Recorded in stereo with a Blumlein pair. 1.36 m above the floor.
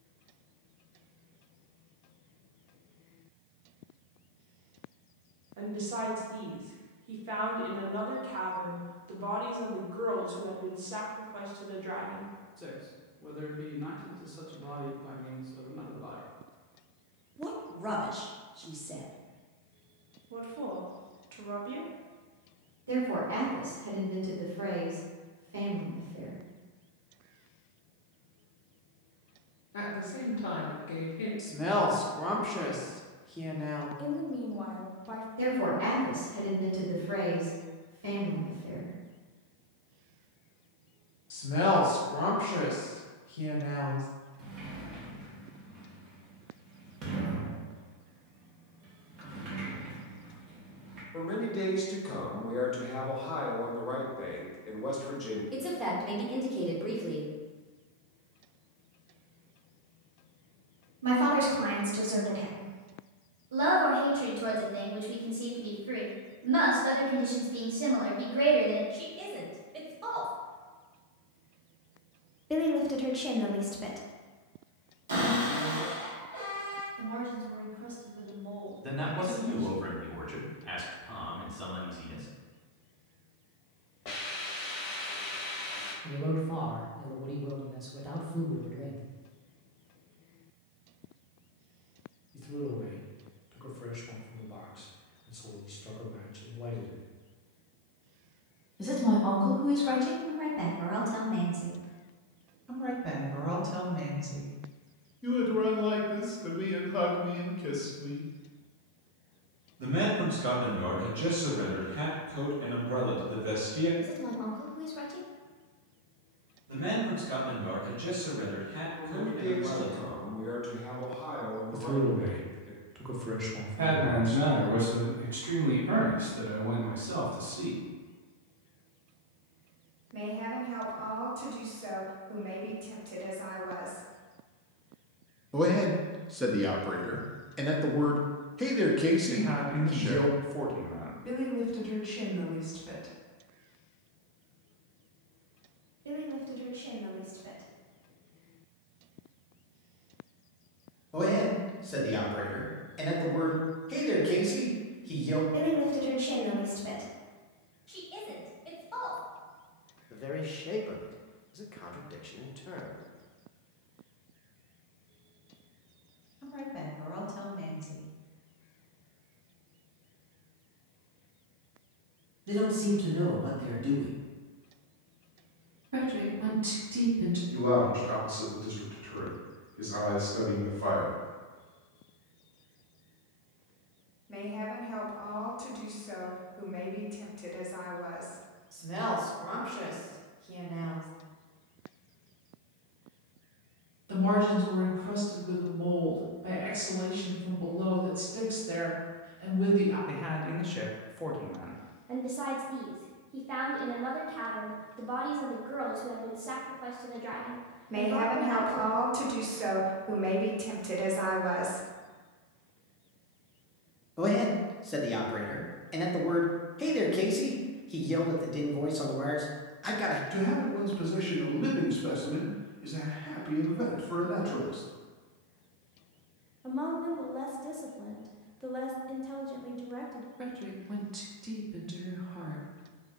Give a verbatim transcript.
And besides these, he found in another cavern the bodies of the girls who had been sacrificed to the dragon. six. Whether it be united to such a body by means of another body. What rubbish, she said. What for? To rub you? Therefore Atlas had invented the phrase, family affair. At the same time, it gave hints. Smells scrumptious, here now. In the meanwhile, by... Therefore Atlas had invented the phrase, family affair. Smells scrumptious, he announced. For many days to come, we are to have Ohio on the right bank and West Virginia. Its effect may be indicated briefly. My father's clients deserted him. Love or hatred towards a thing which we conceive to be free must, other conditions being similar, be greater than... She isn't. It's false. Billy lifted her chin the least bit. The margins were encrusted with a mold. Then that wasn't you over in the orchard? Asked Tom in some uneasiness. They rode far in the woody wilderness without food or drink. He threw it away, took a fresh one from the box, and slowly struck a match and lighted it. Is it my uncle who is writing? I'm right back, or I'll tell Nancy. I'm right back, or I'll tell Nancy. You would run like this to me and hug me and kiss me. The man from Scotland Yard had just surrendered hat, coat, and umbrella to the Vestiaire. Is it my uncle who is writing? The man from Scotland Yard had just surrendered hat, coat, and umbrella. We are to have Ohio on the threw it away. Took a fresh one. That man's manner was so extremely earnest that I went myself to see. May heaven help all to do so who may be tempted as I was. Go ahead, said the operator, and at the word, "Hey there, Casey," had in the he yelled forty man. Billy lifted her chin the least bit. Billy lifted her chin the least bit. Go ahead, said the operator, and at the word, "Hey there, Casey," he yelled. Billy lifted her chin the least bit. She isn't. It's false. The very shape of it is a contradiction in terms. I'm right back, or I'll tell Nancy. They don't seem to know what they're doing. Patrick went deep into... He lounged opposite the district attorney, his eyes studying the fire. May heaven help all to do so who may be tempted as I was. Smells scrumptious, he announced. The margins were encrusted with a mold by exhalation from below that sticks there, and with the eye had in the ship forty men. And besides these, he found in another cavern the bodies of the girls who had been sacrificed to the dragon. May heaven help all to do so who may be tempted as I was. Go ahead, said the operator, and at the word, "Hey there, Casey," he yelled at the din voice on the wires. I've got a... To have in one's possession a living specimen is a happy event for a naturalist. Among them the less disciplined, the less intelligently directed. Frederick went deep into her heart.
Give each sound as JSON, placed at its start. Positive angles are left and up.
{"t": 5.6, "sound": "a woman speaking", "azimuth_deg": -50, "distance_m": 0.8}
{"t": 12.6, "sound": "a man speaking", "azimuth_deg": 0, "distance_m": 0.8}
{"t": 17.4, "sound": "a woman speaking", "azimuth_deg": -10, "distance_m": 0.7}
{"t": 20.3, "sound": "a woman speaking", "azimuth_deg": -55, "distance_m": 0.5}
{"t": 22.9, "sound": "a woman speaking", "azimuth_deg": -70, "distance_m": 1.0}
{"t": 29.7, "sound": "a woman speaking", "azimuth_deg": 60, "distance_m": 0.6}
{"t": 31.4, "sound": "a woman speaking", "azimuth_deg": 5, "distance_m": 0.7}
{"t": 34.0, "sound": "a woman speaking", "azimuth_deg": 10, "distance_m": 0.7}
{"t": 35.4, "sound": "a woman speaking", "azimuth_deg": -70, "distance_m": 1.1}
{"t": 41.3, "sound": "a woman speaking", "azimuth_deg": 55, "distance_m": 0.7}
{"t": 44.4, "sound": "a sliding door", "azimuth_deg": -30, "distance_m": 0.6}
{"t": 51.1, "sound": "a man speaking", "azimuth_deg": 30, "distance_m": 0.7}
{"t": 55.5, "sound": "a woman speaking", "azimuth_deg": -5, "distance_m": 0.8}
{"t": 61.0, "sound": "a woman speaking", "azimuth_deg": -65, "distance_m": 0.8}
{"t": 63.5, "sound": "a woman speaking", "azimuth_deg": -70, "distance_m": 0.6}
{"t": 68.9, "sound": "a woman speaking", "azimuth_deg": -30, "distance_m": 0.9}
{"t": 72.5, "sound": "a woman speaking", "azimuth_deg": 5, "distance_m": 0.6}
{"t": 75.1, "sound": "a cupboard door", "azimuth_deg": -70, "distance_m": 0.8}
{"t": 77.0, "sound": "a woman speaking", "azimuth_deg": -70, "distance_m": 0.7}
{"t": 78.8, "sound": "a man speaking", "azimuth_deg": -15, "distance_m": 1.1}
{"t": 84.0, "sound": "a hiss", "azimuth_deg": 45, "distance_m": 0.7}
{"t": 86.0, "sound": "a man speaking", "azimuth_deg": -10, "distance_m": 0.9}
{"t": 92.3, "sound": "a man speaking", "azimuth_deg": 20, "distance_m": 0.9}
{"t": 98.8, "sound": "a woman speaking", "azimuth_deg": 10, "distance_m": 1.2}
{"t": 100.3, "sound": "a woman speaking", "azimuth_deg": -35, "distance_m": 1.0}
{"t": 102.7, "sound": "a woman speaking", "azimuth_deg": -15, "distance_m": 0.9}
{"t": 105.2, "sound": "a man speaking", "azimuth_deg": 20, "distance_m": 0.7}
{"t": 109.8, "sound": "a man speaking", "azimuth_deg": -60, "distance_m": 1.1}
{"t": 114.0, "sound": "a woman speaking", "azimuth_deg": 35, "distance_m": 0.7}
{"t": 116.7, "sound": "a man speaking", "azimuth_deg": -60, "distance_m": 1.0}
{"t": 119.0, "sound": "a man speaking", "azimuth_deg": 10, "distance_m": 1.2}
{"t": 121.7, "sound": "a man speaking", "azimuth_deg": -15, "distance_m": 0.7}
{"t": 123.8, "sound": "a man speaking", "azimuth_deg": -70, "distance_m": 0.8}
{"t": 130.1, "sound": "a woman speaking", "azimuth_deg": -45, "distance_m": 1.0}
{"t": 135.5, "sound": "a man speaking", "azimuth_deg": 0, "distance_m": 0.5}
{"t": 139.3, "sound": "a man speaking", "azimuth_deg": -15, "distance_m": 0.7}
{"t": 141.2, "sound": "a woman speaking", "azimuth_deg": 10, "distance_m": 1.2}
{"t": 146.1, "sound": "a woman speaking", "azimuth_deg": -70, "distance_m": 0.8}
{"t": 151.1, "sound": "a man speaking", "azimuth_deg": 15, "distance_m": 1.0}
{"t": 155.5, "sound": "a woman speaking", "azimuth_deg": -65, "distance_m": 1.1}
{"t": 157.9, "sound": "a woman speaking", "azimuth_deg": 5, "distance_m": 1.1}
{"t": 160.1, "sound": "a man speaking", "azimuth_deg": 30, "distance_m": 0.6}
{"t": 166.4, "sound": "a woman speaking", "azimuth_deg": 25, "distance_m": 0.8}
{"t": 172.5, "sound": "a man speaking", "azimuth_deg": -60, "distance_m": 1.2}
{"t": 175.9, "sound": "a woman speaking", "azimuth_deg": -65, "distance_m": 1.2}
{"t": 177.5, "sound": "a man speaking", "azimuth_deg": -70, "distance_m": 1.1}
{"t": 184.3, "sound": "a woman speaking", "azimuth_deg": 15, "distance_m": 0.9}
{"t": 188.7, "sound": "a woman speaking", "azimuth_deg": -30, "distance_m": 0.9}
{"t": 194.1, "sound": "a woman speaking", "azimuth_deg": -70, "distance_m": 1.2}
{"t": 200.1, "sound": "a man speaking", "azimuth_deg": -5, "distance_m": 0.5}
{"t": 202.1, "sound": "a woman speaking", "azimuth_deg": -30, "distance_m": 0.5}
{"t": 207.9, "sound": "a woman speaking", "azimuth_deg": -30, "distance_m": 0.8}
{"t": 214.2, "sound": "a man speaking", "azimuth_deg": 10, "distance_m": 0.6}
{"t": 220.3, "sound": "a man speaking", "azimuth_deg": -15, "distance_m": 0.9}
{"t": 226.6, "sound": "a woman speaking", "azimuth_deg": -10, "distance_m": 0.6}
{"t": 230.4, "sound": "a woman speaking", "azimuth_deg": -20, "distance_m": 0.7}